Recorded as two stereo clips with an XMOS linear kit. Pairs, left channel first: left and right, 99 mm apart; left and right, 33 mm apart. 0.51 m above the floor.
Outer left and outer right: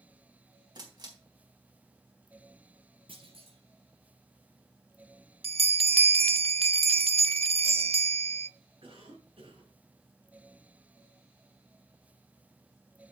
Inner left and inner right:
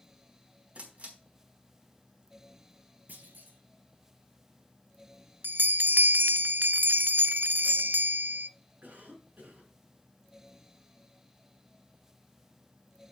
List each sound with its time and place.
0.8 s a camera shutter: 45° right (ahead or behind), 4 m
3.1 s a clunk: 65° right (ahead or behind), 2.5 m
5.4 s a bell: 80° right, 0.5 m
8.8 s a cough: 65° right (ahead or behind), 5 m